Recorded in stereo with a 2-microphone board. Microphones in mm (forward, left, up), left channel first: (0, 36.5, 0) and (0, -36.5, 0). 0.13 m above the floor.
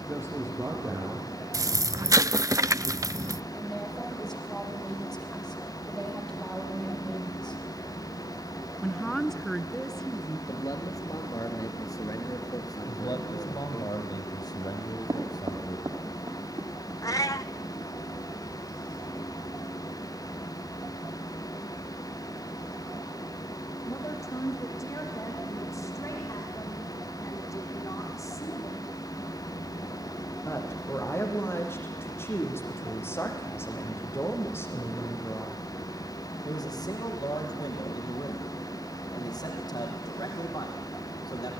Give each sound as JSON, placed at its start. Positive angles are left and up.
{"t": 0.1, "sound": "a man speaking", "side_deg": -30, "distance_m": 3.5}
{"t": 1.5, "sound": "an explosion", "side_deg": -50, "distance_m": 0.5}
{"t": 3.5, "sound": "a woman speaking", "side_deg": 5, "distance_m": 6.5}
{"t": 8.8, "sound": "a woman speaking", "side_deg": 5, "distance_m": 1.3}
{"t": 10.5, "sound": "a man speaking", "side_deg": 55, "distance_m": 3.0}
{"t": 12.9, "sound": "a man speaking", "side_deg": 65, "distance_m": 4.0}
{"t": 14.8, "sound": "knocking", "side_deg": -70, "distance_m": 5.5}
{"t": 17.0, "sound": "a cat meowing", "side_deg": 50, "distance_m": 0.6}
{"t": 23.9, "sound": "a woman speaking", "side_deg": 45, "distance_m": 6.5}
{"t": 30.4, "sound": "a woman speaking", "side_deg": 35, "distance_m": 5.5}
{"t": 36.4, "sound": "a man speaking", "side_deg": 65, "distance_m": 6.0}